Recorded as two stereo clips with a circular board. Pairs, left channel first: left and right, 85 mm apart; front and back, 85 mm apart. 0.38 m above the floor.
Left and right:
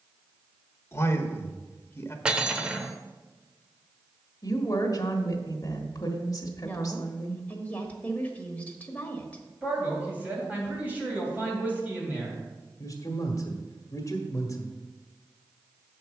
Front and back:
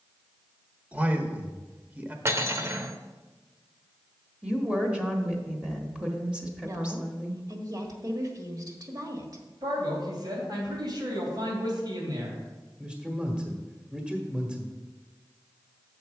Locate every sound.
0.9 s a man speaking: 120° left, 0.9 m
2.2 s cutlery clinking: 160° right, 0.7 m
4.4 s a woman speaking: 105° left, 1.1 m
6.6 s a woman speaking: 155° left, 1.3 m
9.6 s a man speaking: 155° right, 2.5 m
12.8 s a man speaking: 105° left, 1.4 m